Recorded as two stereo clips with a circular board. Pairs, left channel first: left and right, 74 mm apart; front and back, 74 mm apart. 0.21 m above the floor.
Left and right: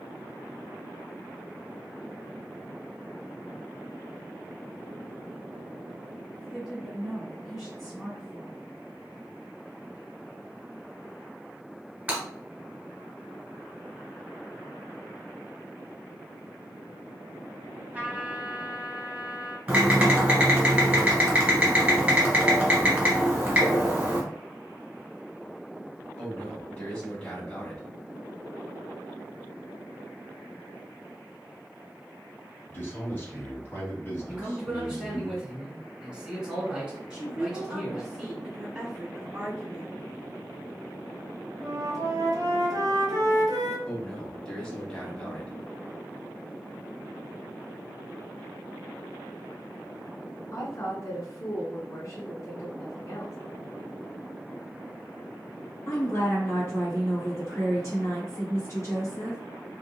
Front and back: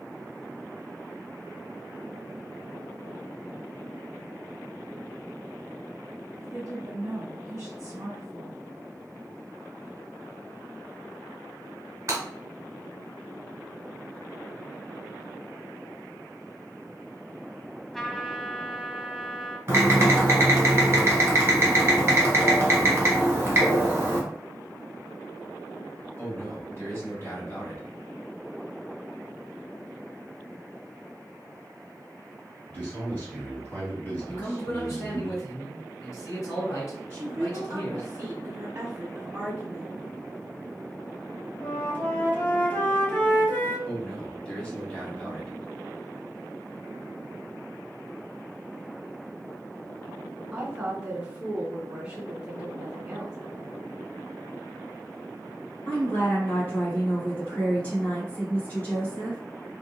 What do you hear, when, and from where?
6.4 s a woman speaking: 165° right, 1.6 m
12.1 s breaking glass: 155° right, 1.2 m
17.9 s a trumpet: 85° right, 0.6 m
19.7 s typing on a keyboard: 150° right, 1.4 m
26.2 s a man speaking: 30° left, 1.8 m
32.7 s a man speaking: 50° left, 1.9 m
34.3 s a man speaking: 10° right, 1.3 m
37.1 s a woman speaking: 155° right, 1.2 m
41.6 s a flute: 65° right, 1.3 m
43.9 s a man speaking: 40° left, 1.0 m
50.5 s a woman speaking: 110° left, 1.6 m
55.9 s a woman speaking: 60° left, 1.8 m